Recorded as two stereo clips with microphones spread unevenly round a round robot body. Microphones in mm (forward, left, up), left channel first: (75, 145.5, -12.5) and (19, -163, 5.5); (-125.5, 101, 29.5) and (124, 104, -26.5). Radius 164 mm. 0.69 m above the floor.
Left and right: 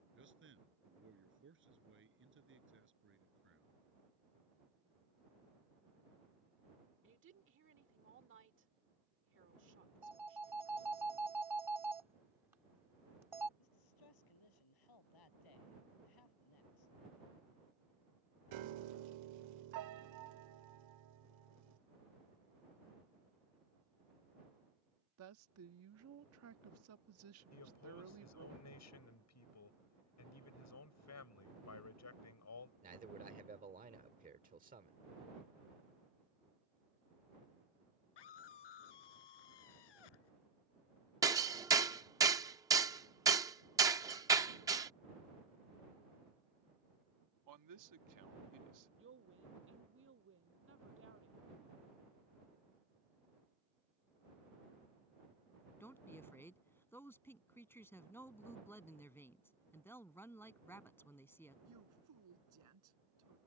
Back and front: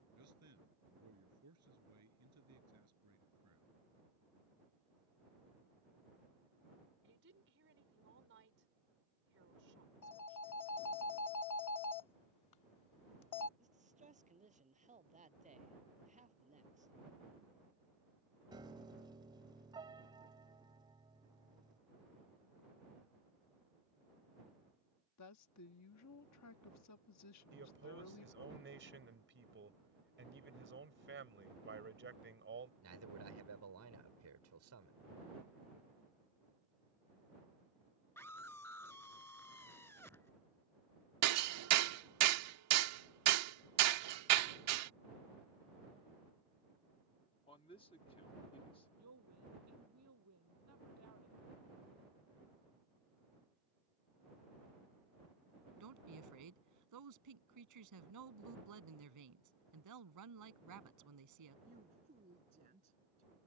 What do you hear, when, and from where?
0.2 s a man speaking: 45° right
7.0 s a woman speaking: 45° right
10.0 s a phone ringing: 175° left
13.6 s a man speaking: 65° left
18.5 s a piano: 85° right
25.2 s a woman speaking: 145° right
27.5 s a man speaking: 45° left
32.8 s a man speaking: 35° right
38.2 s a scream: 100° left
41.2 s hammering: 20° right
47.5 s a man speaking: 100° right
49.0 s a woman speaking: 45° right
55.8 s a woman speaking: 5° right
61.6 s a woman speaking: 70° right